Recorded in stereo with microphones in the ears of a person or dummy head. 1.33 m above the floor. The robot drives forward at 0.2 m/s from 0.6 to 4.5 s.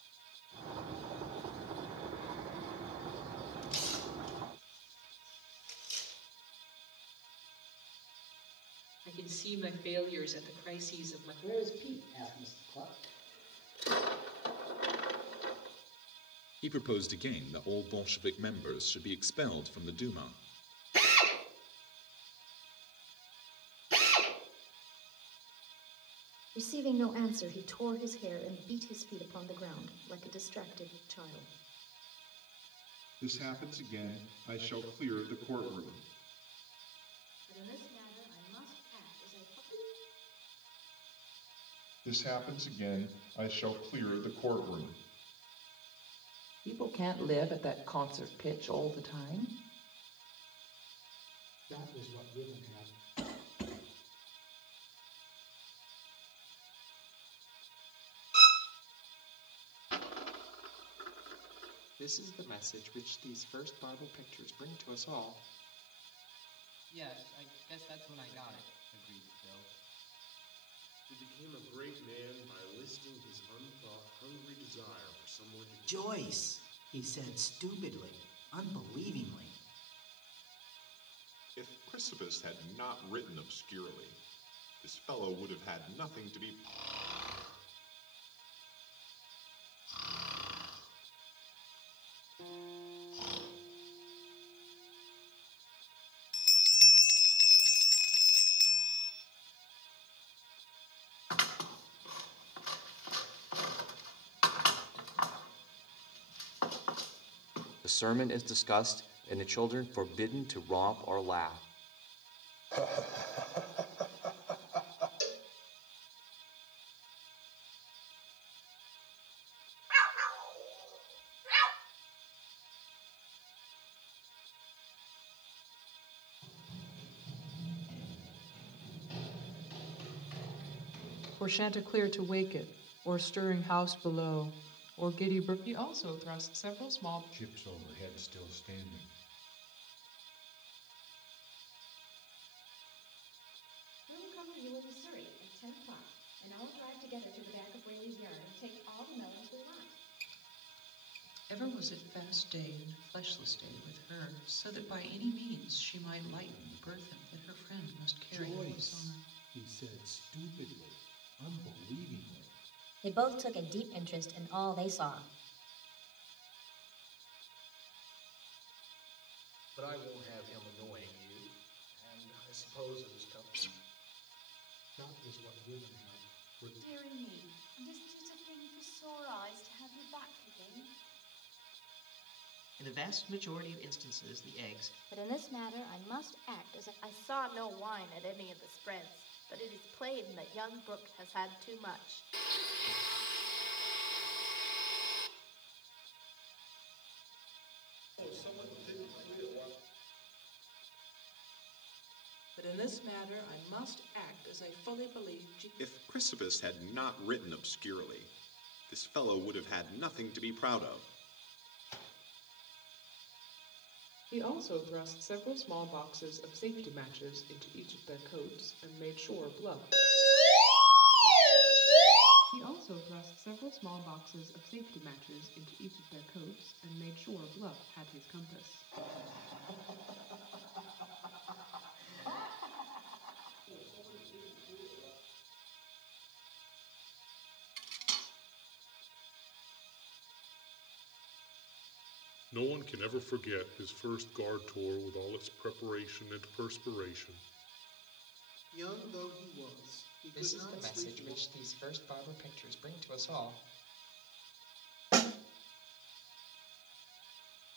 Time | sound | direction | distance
3.6 | tearing paper | 80° left | 6.5 m
9.1 | a woman speaking | 60° left (ahead or behind) | 9 m
11.4 | a man speaking | 30° left (ahead or behind) | 9.5 m
13.0 | a dropped coin | 60° left (ahead or behind) | 1.3 m
16.6 | a man speaking | 50° left (ahead or behind) | 0.5 m
20.9 | a drill | 30° left (ahead or behind) | 7.5 m
26.6 | a woman speaking | 15° left (ahead or behind) | 1.4 m
33.2 | a man speaking | 15° right (ahead or behind) | 4.5 m
37.5 | a woman speaking | 60° left (ahead or behind) | 8 m
39.7 | a cowbell | 50° left (ahead or behind) | 7.5 m
42.0 | a man speaking | 40° left (ahead or behind) | 1.3 m
46.6 | a woman speaking | 10° left (ahead or behind) | 1.1 m
51.7 | a man speaking | 90° left | 9.5 m
53.2 | a cough | 40° left (ahead or behind) | 4.5 m
58.3 | a violin | 30° left (ahead or behind) | 0.9 m
59.9 | a dropped coin | 35° left (ahead or behind) | 2.5 m
62.0 | a man speaking | 40° left (ahead or behind) | 0.8 m
66.9 | a man speaking | centre (ahead or behind) | 5 m
71.1 | a man speaking | 65° left (ahead or behind) | 3.5 m
75.9 | a man speaking | 30° left (ahead or behind) | 3.5 m
81.6 | a man speaking | 30° left (ahead or behind) | 1.4 m
86.6 | snoring | 50° left (ahead or behind) | 6.5 m
92.4 | a guitar | 35° left (ahead or behind) | 5 m
96.3 | a bell | 25° left (ahead or behind) | 2.5 m
101.3 | scissors | 75° left (ahead or behind) | 1.3 m
107.8 | a man speaking | 15° left (ahead or behind) | 0.6 m
112.7 | laughter | 5° left (ahead or behind) | 1.2 m
115.2 | a cowbell | 80° left | 1.0 m
119.9 | an explosion | 10° right (ahead or behind) | 0.6 m
126.4 | running footsteps | 40° left (ahead or behind) | 5 m
131.4 | a woman speaking | 20° left (ahead or behind) | 0.7 m
135.7 | a woman speaking | 35° left (ahead or behind) | 1.7 m
137.3 | a man speaking | 55° left (ahead or behind) | 1.7 m
144.1 | a woman speaking | 50° left (ahead or behind) | 2.5 m
149.7 | a squeak | 75° left (ahead or behind) | 3.5 m
151.5 | a woman speaking | 75° left (ahead or behind) | 3 m
158.3 | a man speaking | 20° right (ahead or behind) | 5 m
163.0 | a woman speaking | 5° right (ahead or behind) | 1.4 m
169.8 | a man speaking | 20° left (ahead or behind) | 5 m
173.5 | a guitar | 50° left (ahead or behind) | 1.5 m
175.0 | a man speaking | 65° left (ahead or behind) | 2.5 m
176.8 | a woman speaking | 20° left (ahead or behind) | 3 m
182.8 | a man speaking | 30° left (ahead or behind) | 1.9 m
185.1 | a woman speaking | 20° left (ahead or behind) | 0.7 m
187.0 | a woman speaking | 10° left (ahead or behind) | 0.9 m
192.3 | a blender | 55° left (ahead or behind) | 1.3 m
198.2 | a microwave | 65° left (ahead or behind) | 2 m
202.6 | a woman speaking | 55° left (ahead or behind) | 1.1 m
205.8 | a man speaking | 60° left (ahead or behind) | 0.7 m
211.9 | a gunshot | 20° left (ahead or behind) | 3 m
214.3 | a woman speaking | 30° left (ahead or behind) | 1.3 m
219.9 | a siren | 35° left (ahead or behind) | 6 m
222.5 | a woman speaking | 15° left (ahead or behind) | 1.0 m
228.9 | laughter | 75° left (ahead or behind) | 4 m
233.7 | a microwave | 35° left (ahead or behind) | 8 m
237.8 | cutlery clinking | 20° right (ahead or behind) | 0.6 m
242.5 | a man speaking | 55° left (ahead or behind) | 0.7 m
248.7 | a man speaking | 50° left (ahead or behind) | 3 m
250.3 | a man speaking | 70° left (ahead or behind) | 2 m
255.1 | a snare drum | 15° right (ahead or behind) | 0.7 m